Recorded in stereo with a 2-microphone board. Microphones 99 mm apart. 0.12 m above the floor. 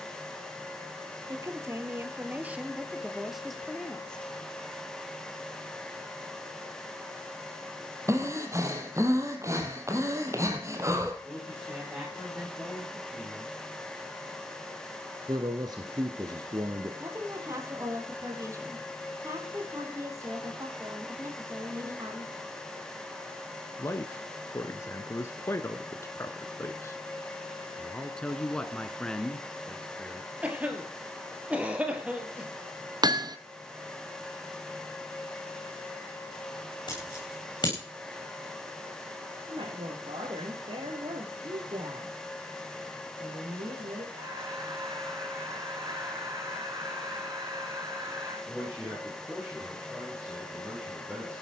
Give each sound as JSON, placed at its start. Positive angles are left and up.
{"t": 1.3, "sound": "a woman speaking", "side_deg": -35, "distance_m": 2.0}
{"t": 8.1, "sound": "breathing", "side_deg": -30, "distance_m": 2.5}
{"t": 11.2, "sound": "a man speaking", "side_deg": -15, "distance_m": 8.0}
{"t": 15.3, "sound": "a man speaking", "side_deg": -45, "distance_m": 1.6}
{"t": 17.0, "sound": "a woman speaking", "side_deg": -30, "distance_m": 4.0}
{"t": 23.8, "sound": "a man speaking", "side_deg": 30, "distance_m": 1.1}
{"t": 27.8, "sound": "a man speaking", "side_deg": 10, "distance_m": 1.3}
{"t": 30.4, "sound": "a cough", "side_deg": -15, "distance_m": 3.0}
{"t": 33.0, "sound": "hammering", "side_deg": -45, "distance_m": 0.9}
{"t": 36.9, "sound": "scissors", "side_deg": 45, "distance_m": 8.5}
{"t": 39.5, "sound": "a woman speaking", "side_deg": -70, "distance_m": 4.5}
{"t": 44.1, "sound": "breathing", "side_deg": -30, "distance_m": 5.0}
{"t": 48.5, "sound": "a man speaking", "side_deg": -10, "distance_m": 8.0}